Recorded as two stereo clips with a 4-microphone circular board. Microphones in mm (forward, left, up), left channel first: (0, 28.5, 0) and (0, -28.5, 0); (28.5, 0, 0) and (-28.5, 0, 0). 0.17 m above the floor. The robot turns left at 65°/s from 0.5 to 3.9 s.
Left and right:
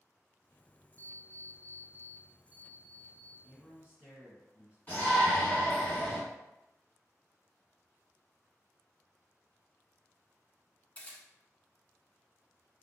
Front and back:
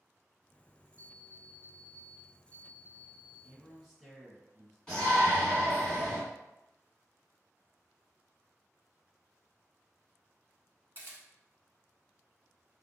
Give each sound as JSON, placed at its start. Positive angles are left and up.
{"t": 1.0, "sound": "an alarm clock", "azimuth_deg": -120, "distance_m": 0.9}
{"t": 3.4, "sound": "a man speaking", "azimuth_deg": 120, "distance_m": 1.9}
{"t": 4.9, "sound": "a shout", "azimuth_deg": 70, "distance_m": 1.8}
{"t": 10.9, "sound": "a camera shutter", "azimuth_deg": 145, "distance_m": 0.9}